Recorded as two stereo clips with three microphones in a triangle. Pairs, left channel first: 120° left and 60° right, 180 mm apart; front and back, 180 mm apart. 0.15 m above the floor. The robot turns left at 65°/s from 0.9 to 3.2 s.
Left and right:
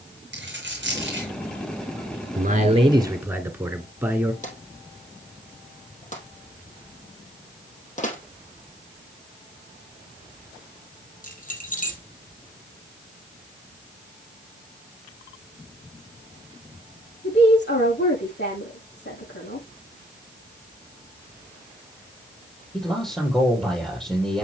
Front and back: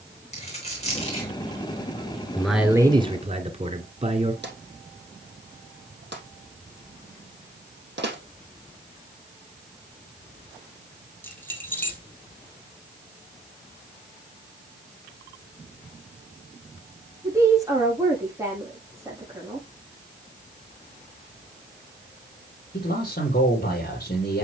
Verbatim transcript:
My ladies, replied the porter, by your... The Bees are a worthy family, said the colonel. It was some gold buyers in the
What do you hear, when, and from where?
0.3 s a dropped coin: 55° right, 4 m; by 1.3 s 80° right, 4 m
2.4 s a man speaking: 80° right, 1.9 m; by 4.3 s 135° right, 1.9 m
4.4 s a drawer: 165° left, 2.5 m
11.2 s keys jangling: 80° left, 3 m
17.2 s a woman speaking: 110° left, 6 m
22.7 s a man speaking: 35° left, 4.5 m